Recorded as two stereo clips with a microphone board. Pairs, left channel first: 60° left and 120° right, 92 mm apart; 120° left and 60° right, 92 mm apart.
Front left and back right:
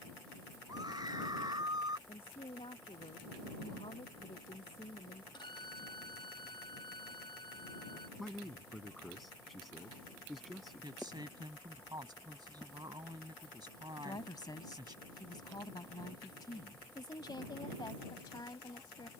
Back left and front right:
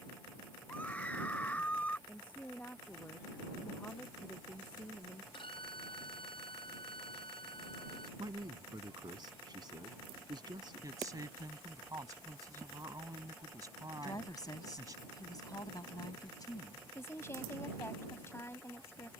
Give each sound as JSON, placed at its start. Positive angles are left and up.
{"t": 0.7, "sound": "a scream", "azimuth_deg": -165}
{"t": 2.1, "sound": "a woman speaking", "azimuth_deg": 45}
{"t": 5.3, "sound": "a violin", "azimuth_deg": 95}
{"t": 8.2, "sound": "a man speaking", "azimuth_deg": -30}
{"t": 10.8, "sound": "a woman speaking", "azimuth_deg": -95}
{"t": 14.0, "sound": "a woman speaking", "azimuth_deg": 90}
{"t": 16.9, "sound": "a woman speaking", "azimuth_deg": 70}